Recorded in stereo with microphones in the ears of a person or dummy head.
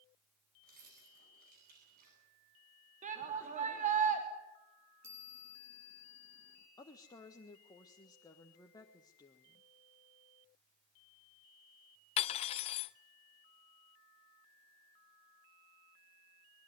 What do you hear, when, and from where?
0.6 s keys jangling: 45° right (ahead or behind), 9 m
3.0 s a shout: 35° right (ahead or behind), 3 m
5.0 s a chime: 10° right (ahead or behind), 2 m
6.8 s a woman speaking: 25° left (ahead or behind), 1.4 m
12.2 s cutlery clinking: 35° left (ahead or behind), 0.5 m